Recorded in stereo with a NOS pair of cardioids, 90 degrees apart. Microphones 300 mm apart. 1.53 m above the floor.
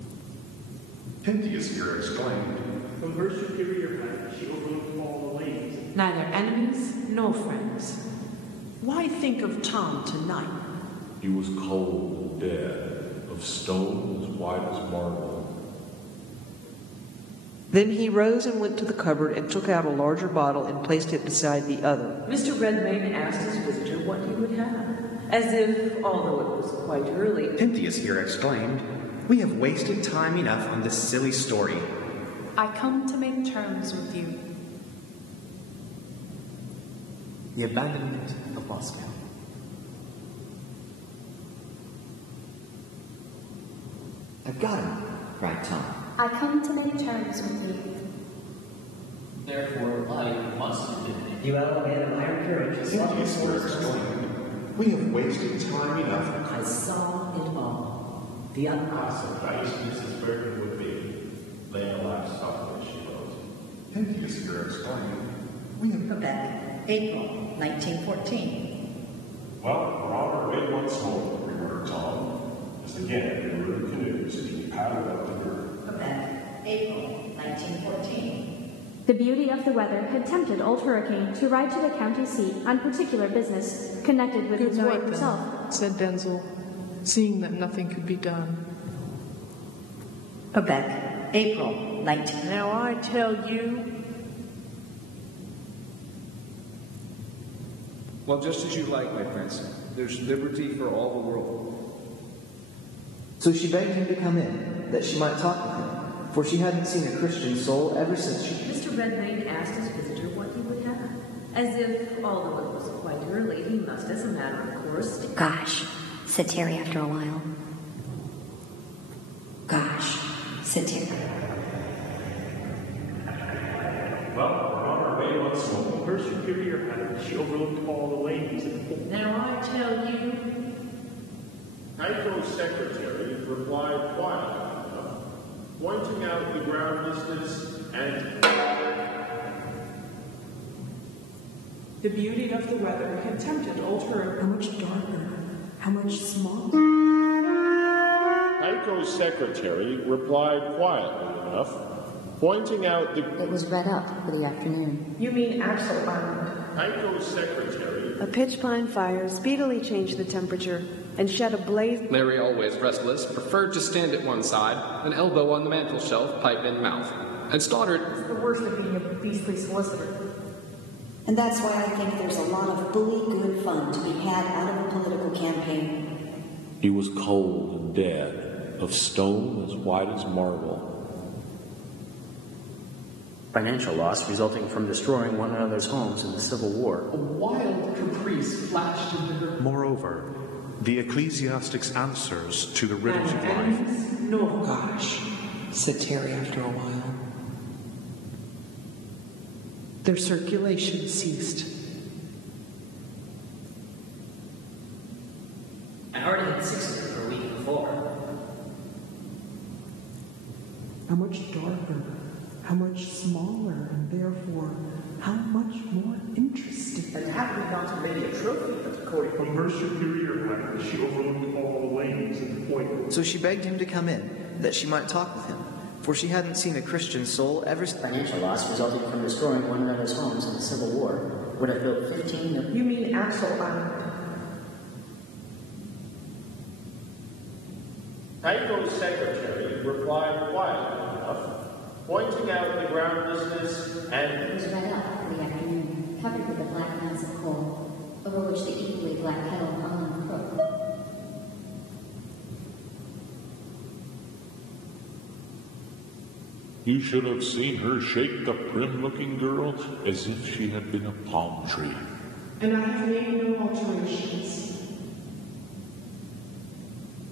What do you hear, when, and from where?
1.2 s a man speaking: 50° right, 2.5 m
3.0 s a man speaking: 45° right, 2.5 m
6.0 s a woman speaking: 65° right, 1.1 m
8.8 s a woman speaking: 65° left, 0.9 m
11.2 s a man speaking: straight ahead, 2.5 m
17.7 s a woman speaking: 5° right, 0.6 m
22.3 s a woman speaking: straight ahead, 2 m
27.6 s a man speaking: 40° left, 0.9 m
32.6 s a woman speaking: 60° left, 1.0 m
37.6 s a man speaking: 10° right, 1.0 m
44.5 s a man speaking: 25° right, 0.7 m
46.2 s a woman speaking: 10° left, 1.4 m
49.5 s a man speaking: 15° right, 4 m
51.4 s a man speaking: 25° left, 2 m
52.9 s a man speaking: 20° left, 2.0 m
56.5 s a man speaking: 30° right, 2.0 m
58.9 s a man speaking: 70° right, 3.5 m
63.9 s a man speaking: 10° left, 2.5 m
66.1 s a woman speaking: 35° right, 1.4 m
69.6 s a man speaking: 20° right, 3.5 m
75.8 s a woman speaking: 70° right, 3.5 m
79.1 s a woman speaking: 55° left, 0.6 m
84.6 s a woman speaking: 35° left, 0.5 m
90.5 s a woman speaking: 5° right, 1.2 m
92.4 s a woman speaking: 5° right, 0.6 m
98.3 s a man speaking: 45° right, 1.1 m
103.4 s a man speaking: 10° left, 0.8 m
108.7 s a woman speaking: 45° left, 1.4 m
115.4 s a woman speaking: 5° left, 0.7 m
119.7 s a woman speaking: 25° left, 1.7 m
121.1 s breathing: 70° right, 1.1 m
124.3 s a man speaking: 65° right, 3.5 m
125.9 s a man speaking: straight ahead, 2.5 m
129.1 s a woman speaking: 50° right, 2 m
132.0 s a man speaking: 45° right, 3 m
138.4 s a snare drum: 60° right, 2.5 m
142.0 s a woman speaking: 30° right, 1.8 m
144.4 s a woman speaking: 65° left, 1.4 m
146.7 s a flute: 10° left, 1.2 m
148.6 s a man speaking: 20° right, 0.7 m
153.4 s a woman speaking: 10° left, 0.7 m
155.2 s a woman speaking: 5° left, 2.5 m
156.8 s a man speaking: 55° right, 1.6 m
158.2 s a woman speaking: 5° left, 0.5 m
162.1 s a man speaking: 55° right, 0.8 m
168.1 s a woman speaking: 10° right, 1.6 m
171.3 s a woman speaking: 15° left, 1.9 m
176.8 s a man speaking: 25° right, 0.7 m
183.6 s a man speaking: 5° right, 0.7 m
187.1 s a woman speaking: 30° right, 3 m
189.6 s a man speaking: 50° left, 0.6 m
193.0 s a woman speaking: 35° right, 3 m
194.6 s a woman speaking: 20° right, 1.0 m
200.1 s a woman speaking: 60° right, 0.8 m
206.1 s a man speaking: 35° right, 3 m
211.1 s a woman speaking: 60° right, 0.6 m
217.1 s a man speaking: 10° right, 2 m
219.4 s a man speaking: 60° right, 1.8 m
223.1 s a man speaking: 45° left, 0.5 m
228.0 s a man speaking: 15° left, 1.7 m
232.7 s a woman speaking: 10° right, 1.9 m
238.4 s a man speaking: 5° right, 3 m
244.4 s a woman speaking: 10° left, 1.9 m
250.6 s dishes clattering: 20° right, 1.8 m
256.9 s a man speaking: 20° right, 0.7 m
262.6 s a woman speaking: 50° right, 2 m